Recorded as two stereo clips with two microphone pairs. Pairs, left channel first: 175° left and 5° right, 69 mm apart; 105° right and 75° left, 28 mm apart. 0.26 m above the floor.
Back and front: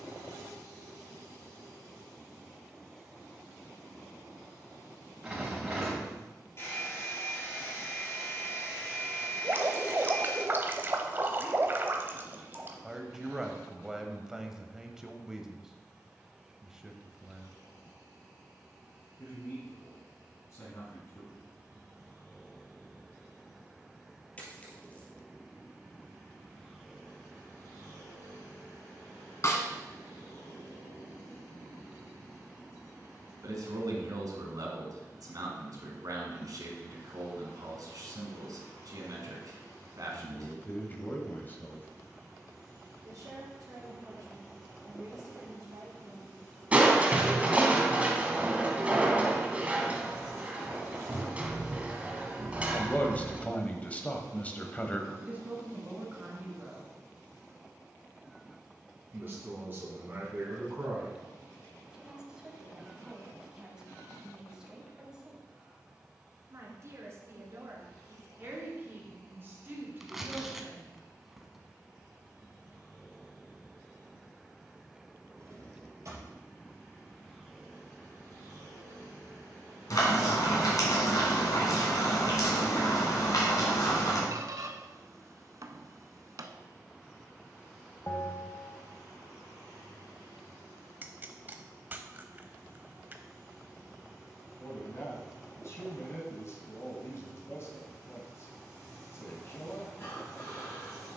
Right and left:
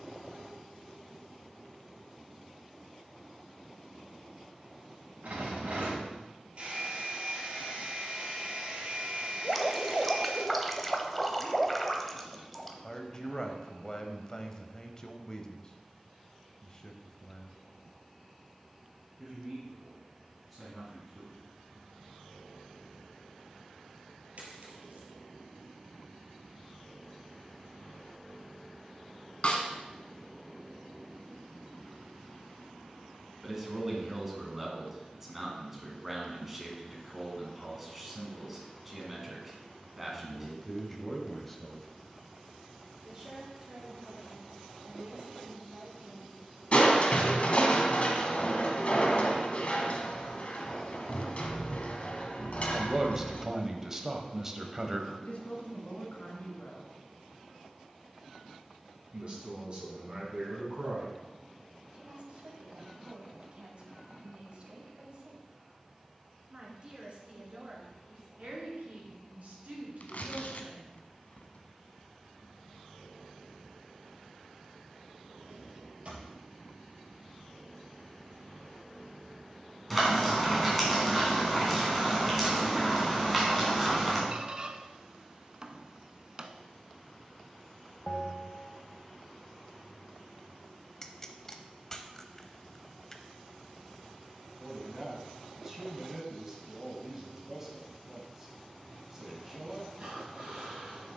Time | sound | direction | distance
5.2 | a rattle | 75° left | 4.5 m
6.6 | a hair dryer | 125° left | 3 m
9.4 | dripping | 15° right | 0.8 m
12.8 | a man speaking | 80° right | 0.9 m
19.2 | a man speaking | 170° left | 2 m
24.4 | a dropped coin | 105° left | 2.5 m
29.4 | a snare drum | 145° right | 1.4 m
33.4 | a man speaking | straight ahead | 2.5 m
40.1 | a man speaking | 175° right | 1.2 m
43.0 | a woman speaking | 25° left | 2.5 m
46.7 | crushing | 75° right | 1.2 m
52.7 | a man speaking | 130° left | 1.0 m
55.2 | a woman speaking | 70° right | 2 m
59.1 | a man speaking | 45° left | 2.5 m
61.9 | a woman speaking | 70° left | 2.0 m
66.5 | a woman speaking | 35° left | 2.5 m
68.4 | a woman speaking | 50° left | 4 m
70.0 | tearing paper | 95° right | 1.0 m
75.4 | a drawer | 35° left | 3 m
79.9 | frying | 170° left | 2.5 m
84.3 | a squeak | 25° left | 0.7 m
88.1 | a bell | 150° right | 1.1 m
91.0 | a pop | 40° right | 0.7 m
94.6 | a man speaking | 145° left | 1.4 m
100.0 | breathing | 125° left | 4 m